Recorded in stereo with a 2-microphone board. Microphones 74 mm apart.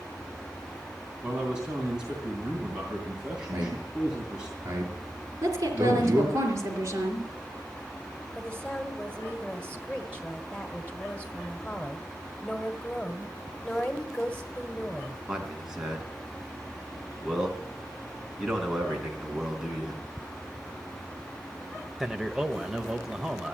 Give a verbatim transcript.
Well, I was telling Inspector Groom about her confession. Right. She feels it was... Right. Let's get Bill into a corner, said Brujon. But the sound was neither a screech like that which rose from the hollow, nor a groan, nor any ghostly noise. Might be said. Well, you don't know everything in the world, do you? Senator Owen of Oklahoma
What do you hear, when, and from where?
1.2 s a man speaking: 10° right (ahead or behind), 3 m
3.5 s a man speaking: 30° right (ahead or behind), 6 m
5.4 s a woman speaking: 40° right (ahead or behind), 4.5 m
8.3 s a woman speaking: 20° left (ahead or behind), 1.7 m
15.3 s a man speaking: 10° right (ahead or behind), 3 m
22.0 s a man speaking: 5° right (ahead or behind), 1.0 m